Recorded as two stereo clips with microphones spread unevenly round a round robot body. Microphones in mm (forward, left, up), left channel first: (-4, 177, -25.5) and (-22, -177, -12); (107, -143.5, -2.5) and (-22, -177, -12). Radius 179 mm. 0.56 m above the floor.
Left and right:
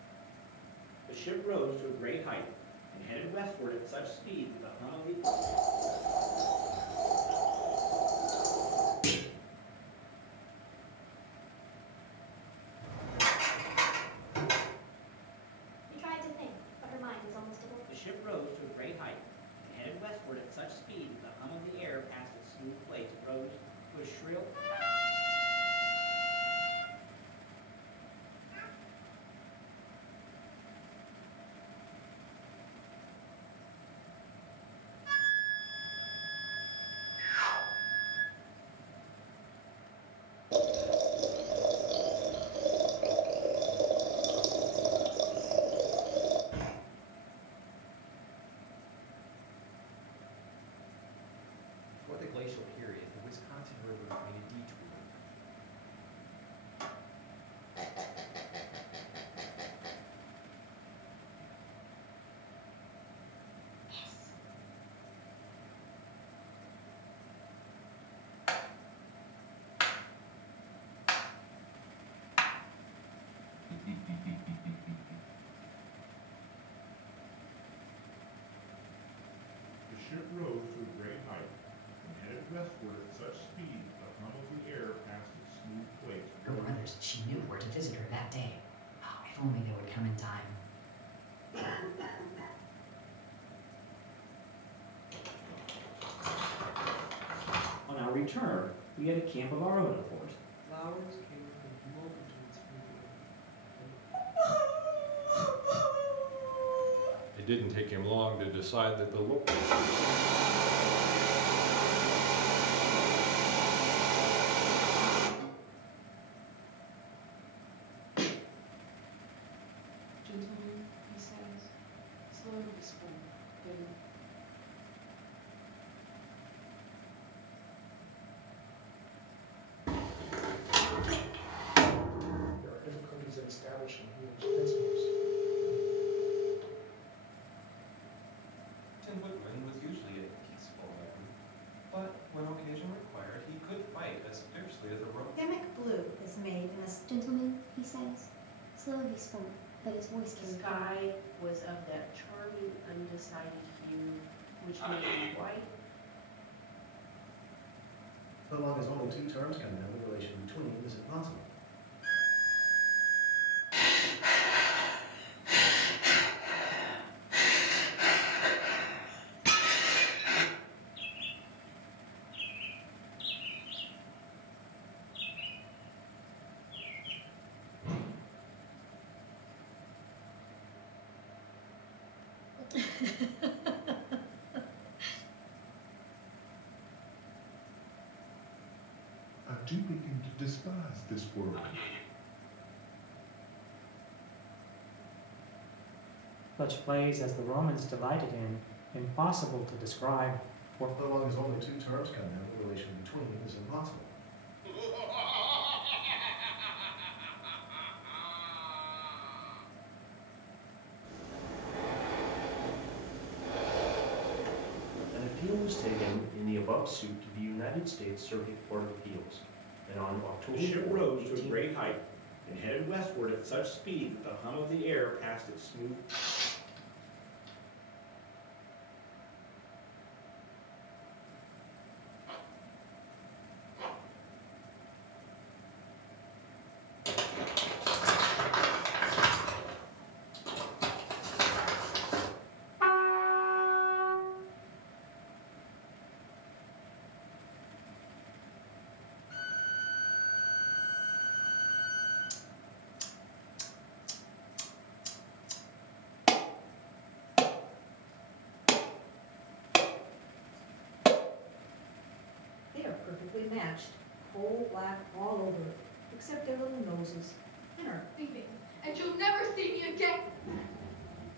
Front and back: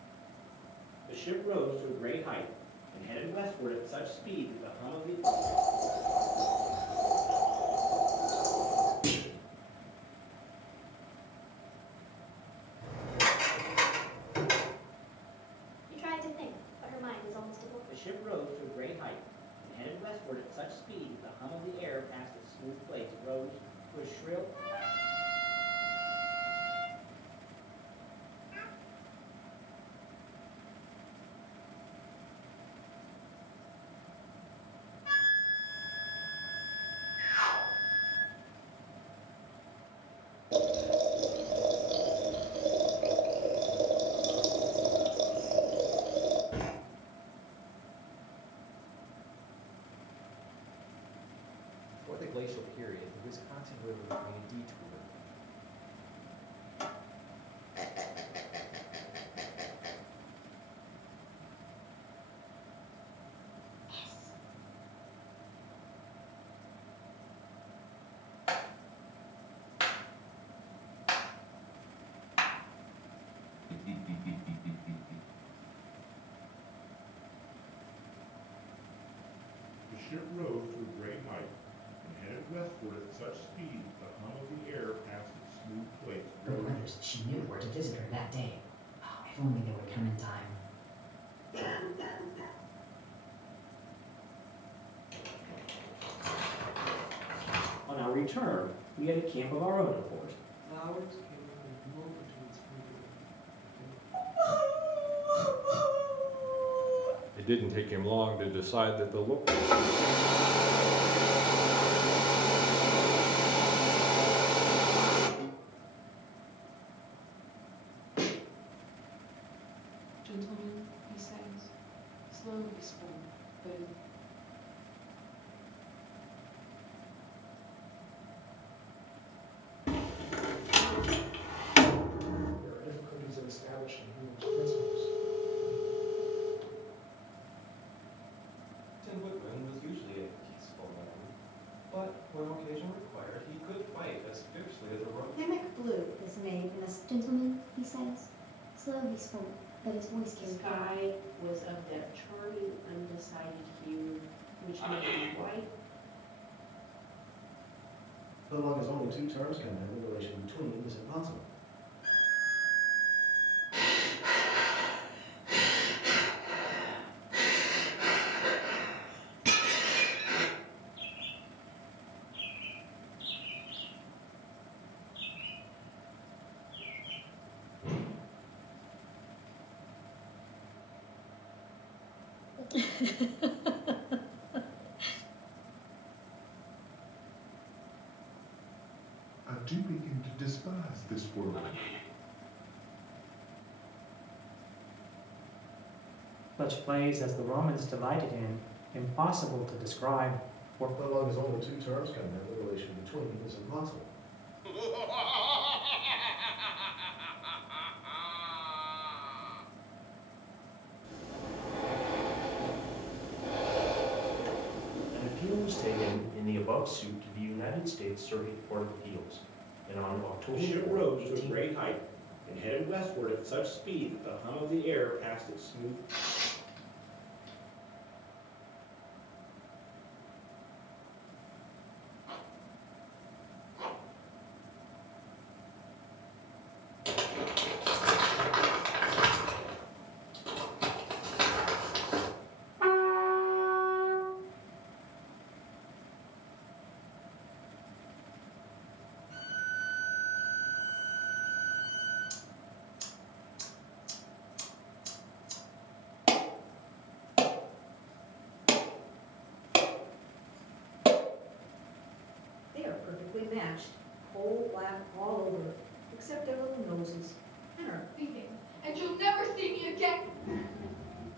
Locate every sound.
1.1 s a man speaking: 165° left, 1.3 m; by 5.1 s 20° left, 2 m
5.2 s boiling: 30° left, 1.2 m
9.0 s a clunk: 135° left, 0.7 m
12.8 s dishes clattering: 15° left, 1.9 m
15.9 s a woman speaking: 5° left, 2 m
17.9 s a man speaking: 90° left, 0.8 m
24.5 s a trumpet: 70° left, 0.5 m
28.5 s a child speaking: straight ahead, 2 m
35.0 s a flute: 15° right, 2.5 m
37.2 s a whoosh: 5° right, 2.5 m
40.5 s boiling: 160° right, 0.6 m
46.5 s a door slam: 35° right, 1.2 m
51.9 s a man speaking: 120° right, 0.8 m
54.1 s a cupboard door: 25° right, 1.0 m
57.8 s a squeak: 10° left, 0.6 m
63.9 s whispering: 25° left, 2.0 m
68.5 s a clap: 55° left, 0.6 m
73.7 s laughter: 5° right, 2 m
79.9 s a man speaking: 175° right, 2 m
86.5 s a man speaking: 115° left, 1.2 m
91.5 s a cough: 5° right, 1.4 m
95.1 s crumpling: 30° left, 1.6 m
97.9 s a man speaking: 40° left, 0.6 m
100.7 s a woman speaking: 105° left, 1.2 m
104.1 s crying: 155° left, 1.2 m
107.4 s a man speaking: 110° right, 0.7 m
109.5 s a hair dryer: 45° right, 0.9 m
115.4 s a snare drum: 5° left, 2.5 m
118.2 s a snare drum: 45° left, 1.1 m
120.2 s a woman speaking: 70° right, 1.4 m
129.9 s a door slam: 15° right, 0.9 m
132.6 s a man speaking: 165° right, 1.7 m
134.4 s a phone ringing: 25° right, 2.5 m
139.0 s a man speaking: 80° left, 1.2 m
145.4 s a woman speaking: 90° left, 1.2 m
147.1 s a woman speaking: 165° right, 0.6 m
150.4 s a woman speaking: 145° left, 2 m
154.8 s a man speaking: 160° left, 1.4 m
158.5 s a man speaking: 150° left, 2 m
162.0 s a violin: 50° left, 0.8 m
163.7 s breathing: 95° left, 0.6 m
169.4 s dishes clattering: 150° left, 1.9 m
171.0 s a bird: 55° left, 0.9 m
177.8 s a whoosh: 15° right, 1.9 m
182.6 s a giggle: 40° right, 0.7 m
189.5 s a man speaking: 90° left, 1.1 m
191.5 s a man speaking: 55° left, 0.8 m
196.6 s a man speaking: 135° left, 0.6 m
201.0 s a man speaking: 80° left, 1.2 m
204.7 s laughter: 85° right, 0.6 m
211.0 s breathing: 30° right, 2.5 m
215.1 s a man speaking: 5° right, 2.5 m
220.5 s a man speaking: 150° left, 1.1 m
226.1 s tearing paper: 30° left, 1.2 m
232.3 s a zipper: 140° right, 1.4 m
237.1 s crumpling: 150° left, 0.9 m
242.8 s a trumpet: 125° left, 1.8 m
249.3 s a violin: 145° left, 2.0 m
252.3 s ticking: 155° left, 0.8 m
256.3 s an alarm: 175° left, 0.7 m
262.7 s a woman speaking: 160° left, 1.5 m
268.2 s a shout: 145° left, 1.6 m
270.2 s a child speaking: 15° left, 1.0 m